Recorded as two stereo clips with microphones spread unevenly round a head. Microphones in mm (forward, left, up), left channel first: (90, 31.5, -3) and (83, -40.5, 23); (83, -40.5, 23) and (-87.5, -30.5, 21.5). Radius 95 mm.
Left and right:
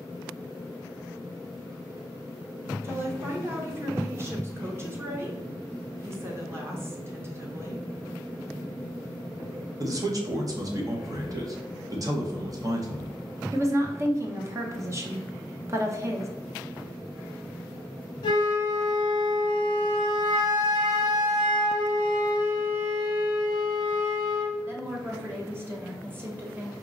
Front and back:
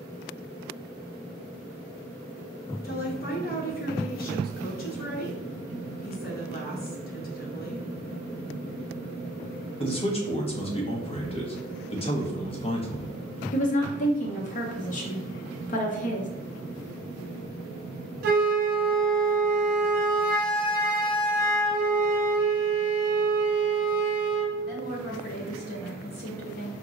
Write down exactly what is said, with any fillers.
Till I find out if your ladyship's coach is ready, he said at last, tentatively. The switchboards must be operated. The telephone is vital. He was not thinking of her position, but of his.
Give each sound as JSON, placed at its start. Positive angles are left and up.
{"t": 2.8, "sound": "a woman speaking", "azimuth_deg": -35, "distance_m": 1.3}
{"t": 9.8, "sound": "a man speaking", "azimuth_deg": -60, "distance_m": 1.0}
{"t": 13.5, "sound": "a woman speaking", "azimuth_deg": -50, "distance_m": 0.8}
{"t": 18.2, "sound": "a flute", "azimuth_deg": 145, "distance_m": 0.7}
{"t": 24.7, "sound": "a woman speaking", "azimuth_deg": -30, "distance_m": 1.6}